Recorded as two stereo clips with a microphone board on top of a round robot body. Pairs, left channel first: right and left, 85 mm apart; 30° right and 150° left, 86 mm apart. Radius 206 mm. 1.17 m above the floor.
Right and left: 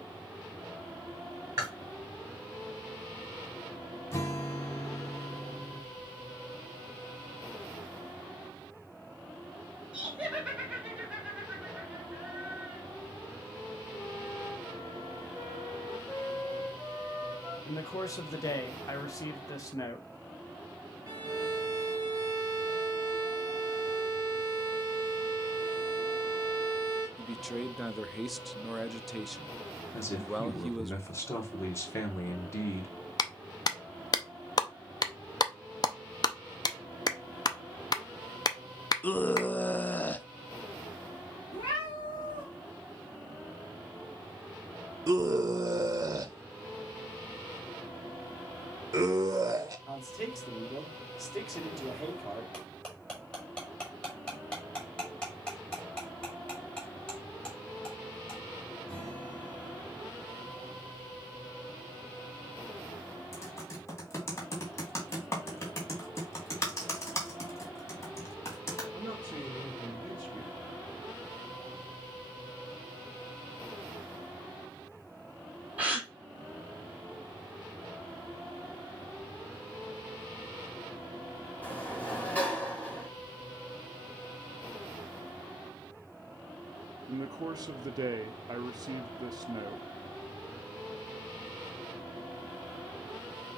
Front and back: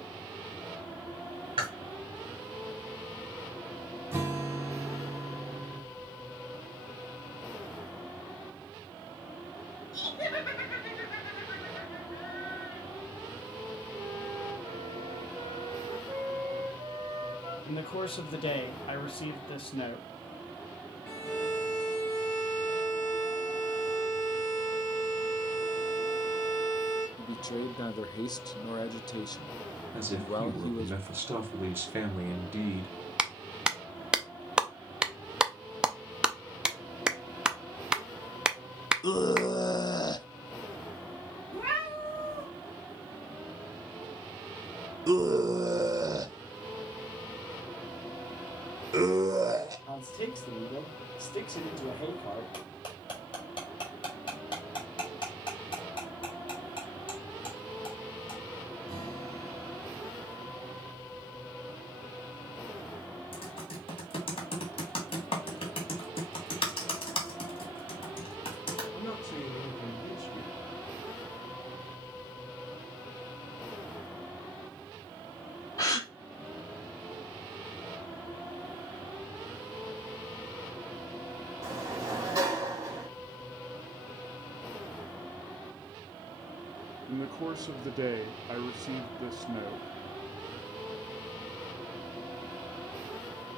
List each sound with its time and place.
1.6 s chewing: 145° left, 1.0 m
4.1 s a guitar: 150° right, 0.7 m
9.9 s laughter: 10° left, 3.5 m
13.9 s a flute: 160° right, 1.7 m
17.7 s a man speaking: 35° right, 0.7 m
21.1 s a violin: 30° left, 1.0 m
27.2 s a man speaking: straight ahead, 0.6 m
29.9 s a man speaking: 145° right, 1.1 m
33.2 s a clap: 130° right, 0.5 m
39.0 s a scream: 25° right, 0.8 m
41.5 s a cat meowing: 100° right, 1.2 m
45.1 s a scream: 120° left, 0.7 m
49.9 s a man speaking: straight ahead, 2.0 m
52.5 s cutlery clinking: 5° right, 2 m
58.9 s a guitar: 170° right, 1.5 m
63.3 s typing on a keyboard: 30° right, 1.6 m
68.9 s a man speaking: 25° left, 1.9 m
75.8 s a gasp: 20° left, 1.4 m
81.6 s a sliding door: 160° right, 1.6 m
87.1 s a man speaking: 120° left, 0.5 m